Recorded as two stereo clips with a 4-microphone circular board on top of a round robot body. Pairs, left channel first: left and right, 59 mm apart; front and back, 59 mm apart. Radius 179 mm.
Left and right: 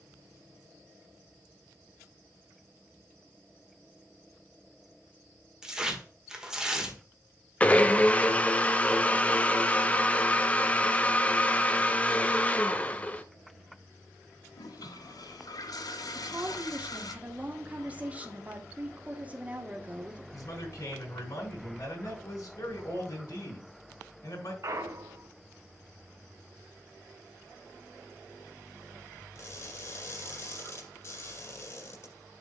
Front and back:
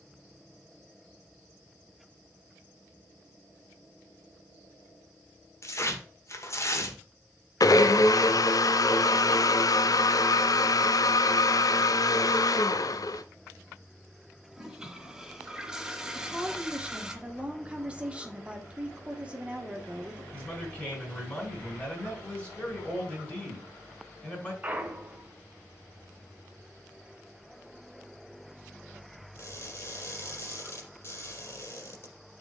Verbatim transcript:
Paul and Richmond had a long conversation about three quarters of an hour ago. His mother came and reminded him that Annette was very old indeed, and it might...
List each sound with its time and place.
5.6 s tearing paper: 10° right, 1.9 m
7.6 s a blender: 20° left, 0.5 m
14.5 s a toilet flushing: 100° left, 0.9 m
16.1 s a woman speaking: 130° right, 1.6 m
20.3 s a man speaking: 70° left, 4 m
24.6 s a clunk: 115° right, 1.3 m
29.4 s crushing: 45° left, 4 m